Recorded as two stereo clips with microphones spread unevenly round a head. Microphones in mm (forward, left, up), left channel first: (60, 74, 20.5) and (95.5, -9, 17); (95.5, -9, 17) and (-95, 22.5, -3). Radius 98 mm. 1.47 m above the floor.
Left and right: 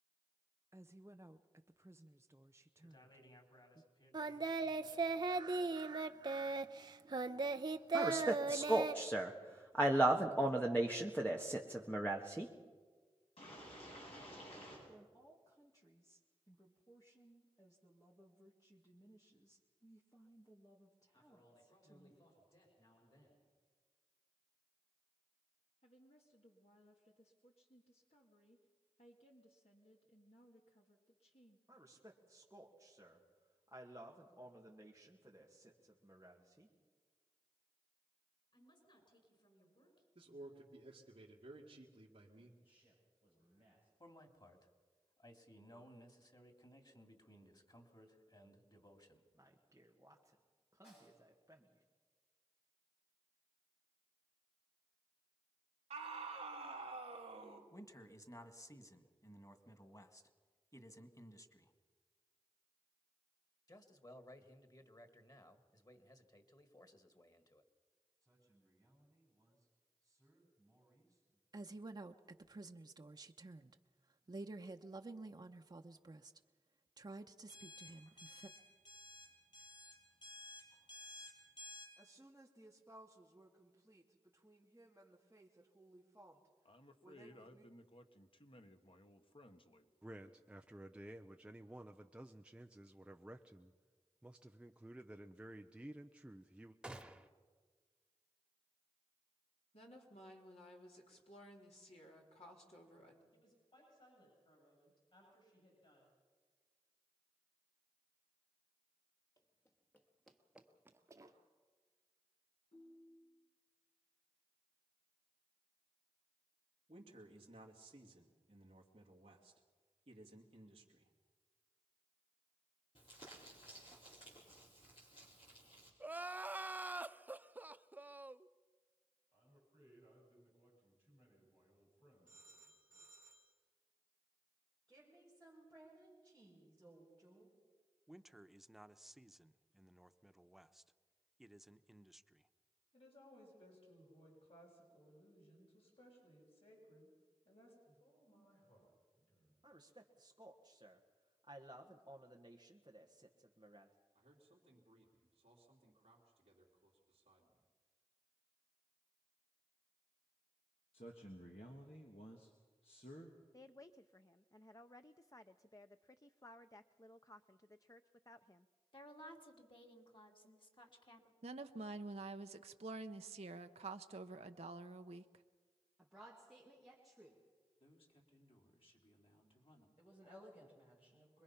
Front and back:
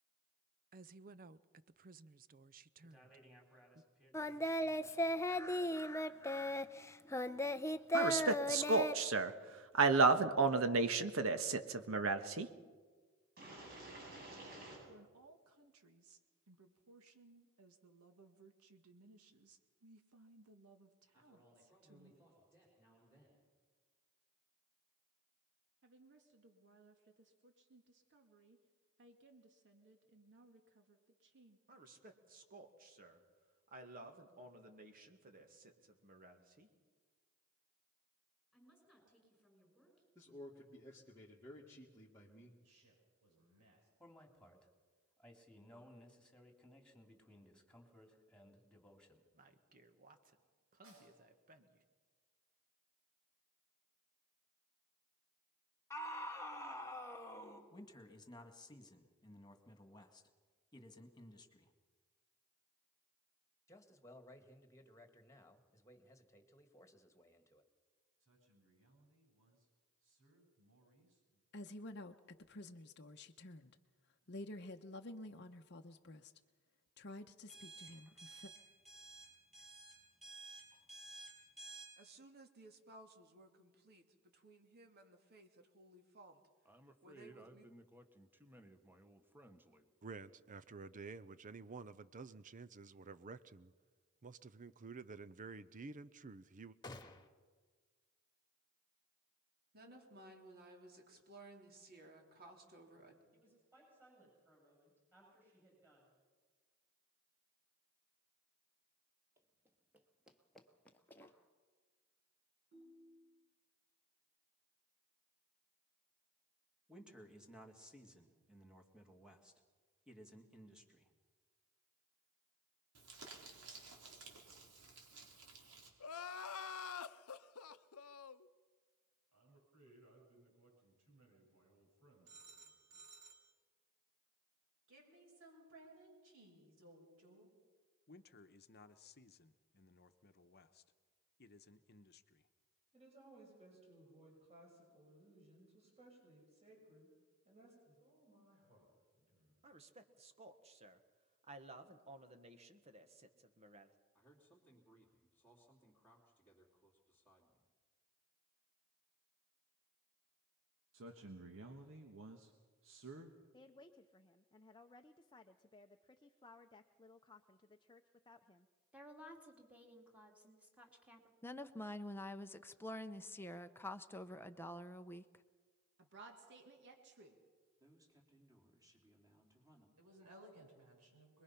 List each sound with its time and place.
0.7 s a woman speaking: 140° right, 0.6 m
2.8 s a man speaking: 80° left, 4.5 m
4.1 s singing: 75° right, 0.5 m
7.9 s a man speaking: 165° right, 1.3 m
13.4 s boiling: 125° left, 8.5 m
14.9 s a woman speaking: 175° right, 2 m
21.1 s a man speaking: 95° left, 5.5 m
25.8 s a woman speaking: 135° left, 1.8 m
31.7 s a man speaking: 140° right, 2 m
38.5 s a woman speaking: 85° left, 6.5 m
40.1 s a man speaking: 85° right, 2 m
42.6 s a man speaking: 170° left, 6.5 m
44.0 s a man speaking: 75° left, 3 m
49.3 s a man speaking: 140° right, 1.7 m
50.8 s a snare drum: 155° left, 7.5 m
55.9 s a scream: 85° right, 2.5 m
57.7 s a man speaking: 60° left, 2 m
63.7 s a man speaking: 65° left, 2.0 m
68.2 s a man speaking: 165° right, 10 m
71.5 s a woman speaking: 30° right, 0.8 m
77.5 s an alarm clock: 80° left, 7 m
82.0 s a woman speaking: 145° right, 2.0 m
86.7 s a man speaking: 90° left, 1.5 m
90.0 s a man speaking: 145° right, 0.7 m
96.8 s a gunshot: 10° left, 1.3 m
99.7 s a woman speaking: 130° left, 4 m
103.3 s a woman speaking: 90° left, 8.5 m
109.4 s running footsteps: 95° left, 1.9 m; by 111.4 s 70° right, 1.7 m
112.7 s a ringtone: 130° left, 9 m
116.9 s a man speaking: 105° right, 2.5 m
123.0 s crumpling: 175° left, 4 m
126.0 s crying: 5° left, 0.7 m
129.3 s a man speaking: 175° left, 9.5 m
132.3 s a phone ringing: 175° right, 2.5 m
134.9 s a woman speaking: 160° right, 6 m
138.1 s a man speaking: 20° left, 0.9 m
142.9 s a woman speaking: 110° left, 6.5 m
147.8 s a man speaking: 115° left, 7 m
149.6 s a man speaking: 130° right, 1.4 m
154.2 s a man speaking: 90° right, 3 m
160.9 s a man speaking: 145° left, 1.4 m
163.5 s a woman speaking: 60° left, 0.6 m
168.9 s a woman speaking: 85° left, 3 m
171.4 s a woman speaking: 90° right, 0.8 m
176.0 s a woman speaking: 155° right, 2 m
177.8 s a man speaking: 95° left, 4 m
180.0 s a woman speaking: 170° left, 7.5 m